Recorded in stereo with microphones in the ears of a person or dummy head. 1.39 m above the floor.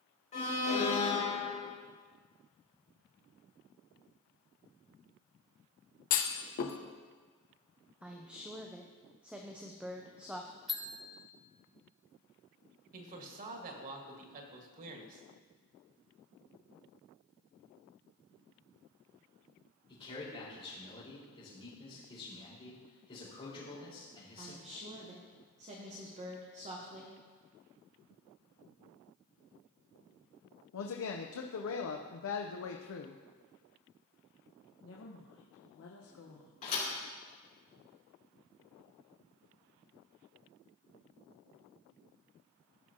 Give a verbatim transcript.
I'm sure of it, said Missus Bird softly. He foresaw that walk with the utmost clearness. He carried back his humility, his meekness, his humanity, his approachableness, and his... I'm sure of it, said Missus Bird softly. Once again, he took the rail up and batted the way through. Never mind. Let us go on.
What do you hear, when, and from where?
0.3 s an alarm: 35° left (ahead or behind), 2.5 m
6.1 s a clunk: 45° left (ahead or behind), 0.7 m
8.0 s a woman speaking: 5° right (ahead or behind), 0.5 m
10.7 s a bell: centre (ahead or behind), 1.0 m
12.9 s a man speaking: 45° right (ahead or behind), 1.6 m
19.9 s a man speaking: 25° left (ahead or behind), 4.5 m
24.4 s a woman speaking: 30° right (ahead or behind), 1.0 m
30.7 s a man speaking: 75° left (ahead or behind), 0.6 m
34.8 s a woman speaking: 70° left (ahead or behind), 1.2 m
36.6 s a thud: 40° left (ahead or behind), 4 m